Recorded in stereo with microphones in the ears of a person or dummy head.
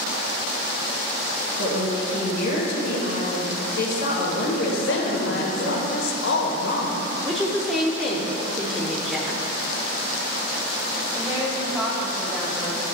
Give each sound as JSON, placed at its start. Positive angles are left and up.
{"t": 1.6, "sound": "a woman speaking", "side_deg": 60, "distance_m": 1.7}
{"t": 4.8, "sound": "a woman speaking", "side_deg": 55, "distance_m": 1.1}
{"t": 7.2, "sound": "a woman speaking", "side_deg": -5, "distance_m": 1.1}
{"t": 11.2, "sound": "a woman speaking", "side_deg": -10, "distance_m": 1.4}